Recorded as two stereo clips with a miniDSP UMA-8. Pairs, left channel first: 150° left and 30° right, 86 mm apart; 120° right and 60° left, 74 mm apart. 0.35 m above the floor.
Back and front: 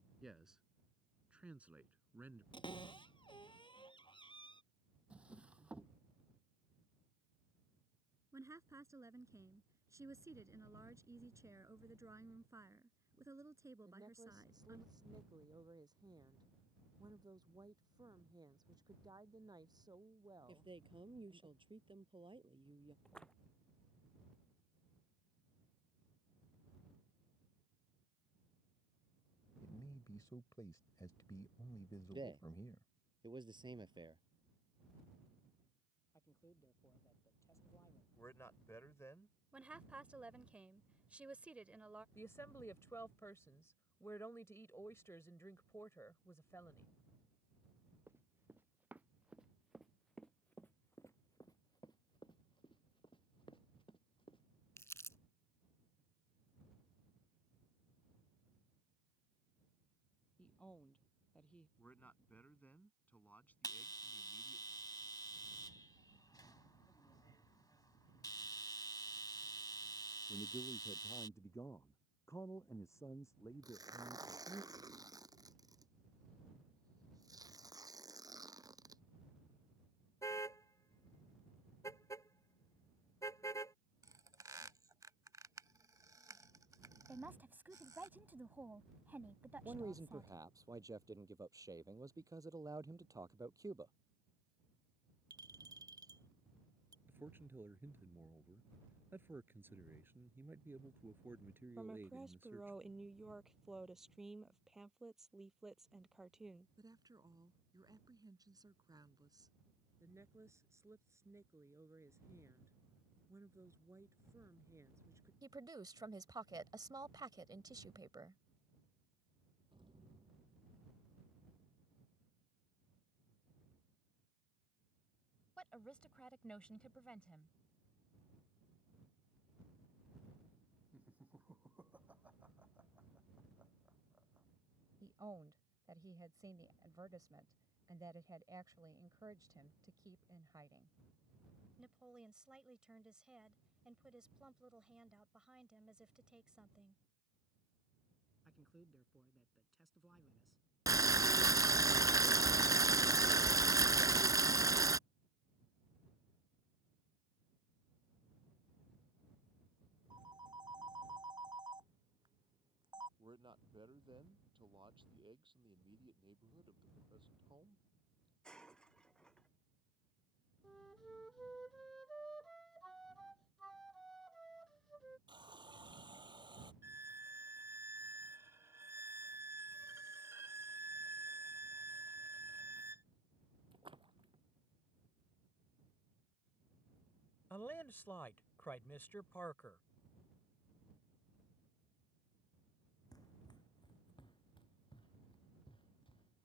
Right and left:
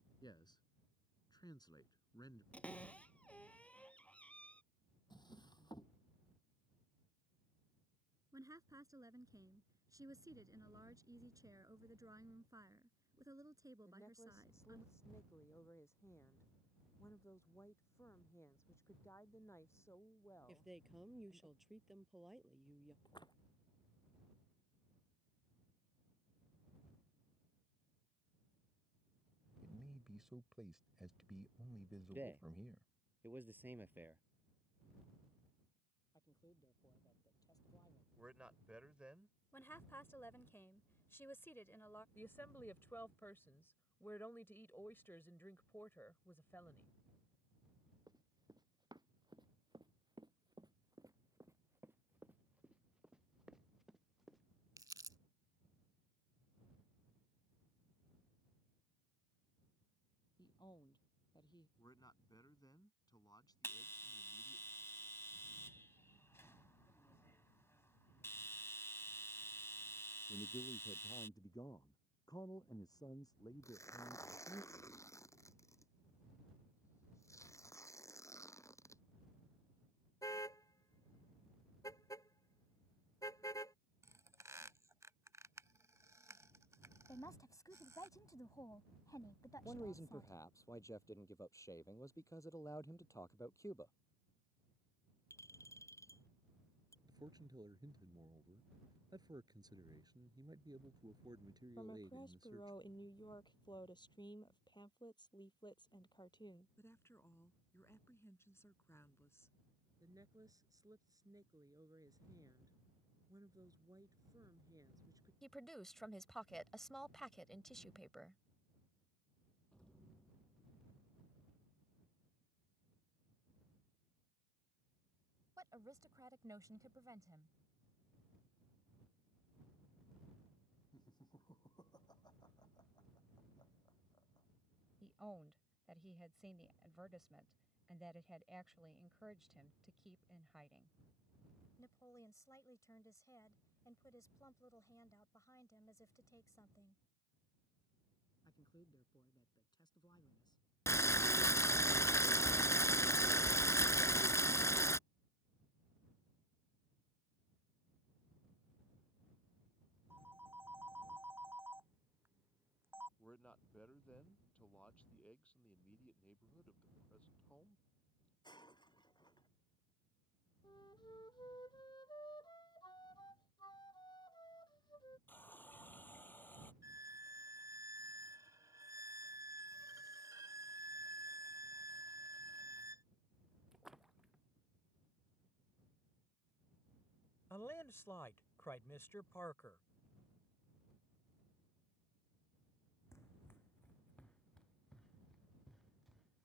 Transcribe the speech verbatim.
Yes. Translate. Render. When half past eleven came, she was seated in a large easy chair over the drawing-room fire, with a little table the by her side. The necklace slid snakily over his hand, one of those white, firm hands which could guide the knife so well. If they come, you shall treat them politely, you young... It may be so placed as to be only visible Today, from here. It was the same affair. I conclude, therefore, that the test of lining... Were it not better, then? When half past eleven came, she was seated in a large... The assembly of twelve persons, were it only to eat oysters and drink porter, was a felony. He owned that he... Were it not better, then, to lodge the eggs in the immediate... When the Gillies had time to be gone, Connell and his sons laid their hands... They must have scooted right into the hole, Henny, the Dutch One reason, said. perhaps, why Jeff didn't give up shaving was because it allowed him to talk about Cuba. The fortune-teller hinted, moreover, that for a consideration he might be able to afford material From aid in the search. From a press bureau in New York flowed a stream of pamphlets, leaflets, and cartoons. But after all, your apprehensions are groundless. The necklace slipped snakily over his hand. One of those white, firm hands which could... He produced from his pocket a small packet in tissue paper. What aristocratic notion could prevent him? He owned that he had seen the advertisement and that it had actually encouraged him to keep in hiding. Napoleon slightly turned his head and put his plump little hand out behind him as if to take something. I conclude, therefore, that the test of liveliness... Were it not better, then, to lodge the eggs in the immediate neighborhood of the present home? A landslide, cried Mister Parker.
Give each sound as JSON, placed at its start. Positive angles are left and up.
{"t": 0.2, "sound": "a man speaking", "azimuth_deg": -115}
{"t": 2.5, "sound": "a cupboard door", "azimuth_deg": 165}
{"t": 5.1, "sound": "a drawer", "azimuth_deg": -105}
{"t": 8.3, "sound": "a woman speaking", "azimuth_deg": 20}
{"t": 13.8, "sound": "a woman speaking", "azimuth_deg": -70}
{"t": 20.5, "sound": "a woman speaking", "azimuth_deg": -25}
{"t": 23.1, "sound": "a splash", "azimuth_deg": -130}
{"t": 29.6, "sound": "a man speaking", "azimuth_deg": 140}
{"t": 32.1, "sound": "a man speaking", "azimuth_deg": -5}
{"t": 36.1, "sound": "a man speaking", "azimuth_deg": -155}
{"t": 38.2, "sound": "a man speaking", "azimuth_deg": 125}
{"t": 39.5, "sound": "a woman speaking", "azimuth_deg": -95}
{"t": 42.1, "sound": "a woman speaking", "azimuth_deg": -165}
{"t": 48.1, "sound": "running footsteps", "azimuth_deg": 30}
{"t": 54.8, "sound": "crumpling", "azimuth_deg": 95}
{"t": 60.4, "sound": "a woman speaking", "azimuth_deg": -130}
{"t": 61.8, "sound": "a man speaking", "azimuth_deg": -140}
{"t": 63.6, "sound": "a bell", "azimuth_deg": -170}
{"t": 70.3, "sound": "a man speaking", "azimuth_deg": -155}
{"t": 73.6, "sound": "tearing paper", "azimuth_deg": -75}
{"t": 80.2, "sound": "a car horn", "azimuth_deg": -160}
{"t": 84.0, "sound": "a squeak", "azimuth_deg": 15}
{"t": 87.1, "sound": "a woman speaking", "azimuth_deg": -95}
{"t": 89.7, "sound": "a man speaking", "azimuth_deg": -75}
{"t": 95.3, "sound": "a clink", "azimuth_deg": -70}
{"t": 97.0, "sound": "a man speaking", "azimuth_deg": 35}
{"t": 101.8, "sound": "a woman speaking", "azimuth_deg": -115}
{"t": 106.8, "sound": "a woman speaking", "azimuth_deg": -70}
{"t": 110.0, "sound": "a woman speaking", "azimuth_deg": 25}
{"t": 115.4, "sound": "a woman speaking", "azimuth_deg": -35}
{"t": 119.7, "sound": "an explosion", "azimuth_deg": -45}
{"t": 125.6, "sound": "a woman speaking", "azimuth_deg": 75}
{"t": 130.9, "sound": "laughter", "azimuth_deg": -100}
{"t": 135.0, "sound": "a woman speaking", "azimuth_deg": -25}
{"t": 141.8, "sound": "a woman speaking", "azimuth_deg": -105}
{"t": 148.4, "sound": "a man speaking", "azimuth_deg": -120}
{"t": 150.9, "sound": "boiling", "azimuth_deg": -75}
{"t": 160.1, "sound": "a phone ringing", "azimuth_deg": 0}
{"t": 163.2, "sound": "a man speaking", "azimuth_deg": -45}
{"t": 168.4, "sound": "breaking glass", "azimuth_deg": -130}
{"t": 170.6, "sound": "a flute", "azimuth_deg": -125}
{"t": 175.3, "sound": "a running tap", "azimuth_deg": -55}
{"t": 176.8, "sound": "a violin", "azimuth_deg": 25}
{"t": 183.7, "sound": "a splash", "azimuth_deg": -25}
{"t": 187.5, "sound": "a man speaking", "azimuth_deg": -155}
{"t": 193.1, "sound": "running footsteps", "azimuth_deg": -170}